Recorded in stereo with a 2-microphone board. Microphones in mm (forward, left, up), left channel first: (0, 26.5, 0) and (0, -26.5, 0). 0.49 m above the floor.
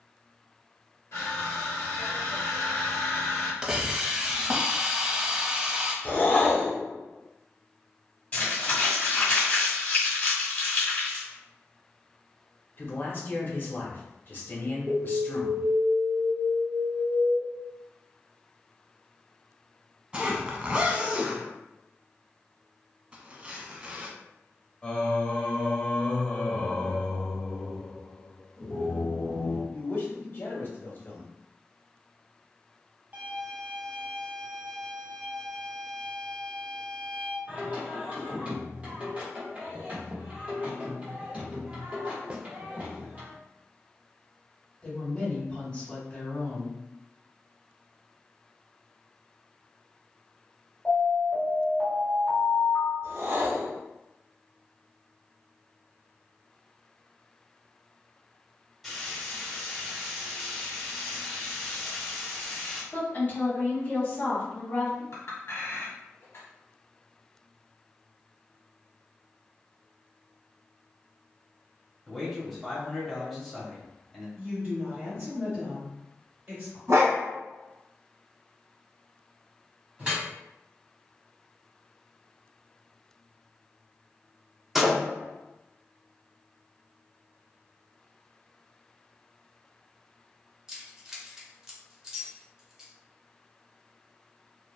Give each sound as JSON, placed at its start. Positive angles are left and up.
{"t": 1.1, "sound": "crushing", "side_deg": 60, "distance_m": 1.5}
{"t": 3.6, "sound": "a hiss", "side_deg": -15, "distance_m": 0.5}
{"t": 6.0, "sound": "a whoosh", "side_deg": 40, "distance_m": 0.7}
{"t": 8.3, "sound": "crumpling", "side_deg": 35, "distance_m": 1.7}
{"t": 12.8, "sound": "a man speaking", "side_deg": 45, "distance_m": 0.9}
{"t": 14.9, "sound": "an alarm", "side_deg": -35, "distance_m": 0.9}
{"t": 20.1, "sound": "a zipper", "side_deg": -25, "distance_m": 0.8}
{"t": 24.8, "sound": "singing", "side_deg": 20, "distance_m": 0.5}
{"t": 29.7, "sound": "a man speaking", "side_deg": 45, "distance_m": 1.4}
{"t": 33.1, "sound": "a violin", "side_deg": -35, "distance_m": 0.6}
{"t": 37.5, "sound": "singing", "side_deg": -30, "distance_m": 1.3}
{"t": 42.3, "sound": "a snare drum", "side_deg": -25, "distance_m": 0.5}
{"t": 44.8, "sound": "a woman speaking", "side_deg": 25, "distance_m": 1.8}
{"t": 50.9, "sound": "an alarm", "side_deg": 10, "distance_m": 1.4}
{"t": 53.0, "sound": "a whoosh", "side_deg": -50, "distance_m": 0.5}
{"t": 58.8, "sound": "frying", "side_deg": 0, "distance_m": 1.3}
{"t": 62.9, "sound": "a woman speaking", "side_deg": 35, "distance_m": 1.5}
{"t": 65.1, "sound": "a clink", "side_deg": 55, "distance_m": 0.8}
{"t": 72.1, "sound": "a man speaking", "side_deg": 5, "distance_m": 0.9}
{"t": 74.4, "sound": "a woman speaking", "side_deg": -45, "distance_m": 1.7}
{"t": 76.9, "sound": "a dog barking", "side_deg": -65, "distance_m": 1.4}
{"t": 80.0, "sound": "dripping", "side_deg": -20, "distance_m": 1.4}
{"t": 84.8, "sound": "a door slam", "side_deg": -5, "distance_m": 0.6}
{"t": 90.7, "sound": "keys jangling", "side_deg": -15, "distance_m": 0.7}